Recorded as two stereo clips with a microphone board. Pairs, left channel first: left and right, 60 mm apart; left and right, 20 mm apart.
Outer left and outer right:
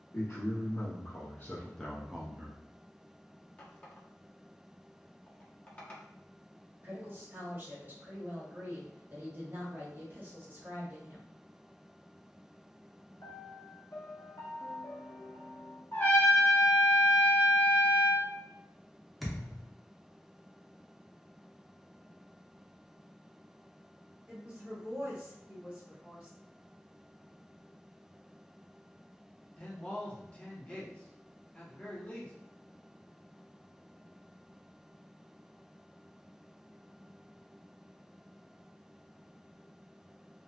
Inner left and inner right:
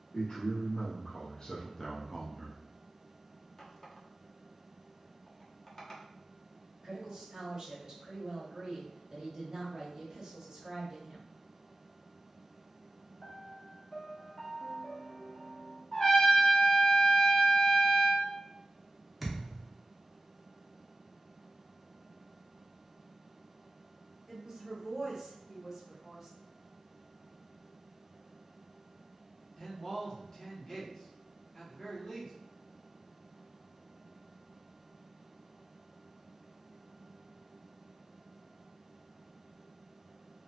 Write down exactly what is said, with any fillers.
A dreary melancholy settled down upon her. Critical scholarship has pretty well agreed that he did not write the epistles ascribed to him. It was her voice, he whispered hoarsely. Ten walls and ten gates, at the very least.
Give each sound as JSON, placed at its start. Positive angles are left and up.
{"t": 0.1, "sound": "a man speaking", "side_deg": 55, "distance_m": 1.2}
{"t": 3.6, "sound": "a running tap", "side_deg": 25, "distance_m": 0.7}
{"t": 6.8, "sound": "a woman speaking", "side_deg": -35, "distance_m": 1.0}
{"t": 13.2, "sound": "a piano", "side_deg": 60, "distance_m": 0.8}
{"t": 15.9, "sound": "a trumpet", "side_deg": 45, "distance_m": 1.7}
{"t": 19.2, "sound": "a thud", "side_deg": 0, "distance_m": 0.7}
{"t": 24.3, "sound": "a woman speaking", "side_deg": -20, "distance_m": 1.2}
{"t": 29.6, "sound": "a man speaking", "side_deg": 20, "distance_m": 1.0}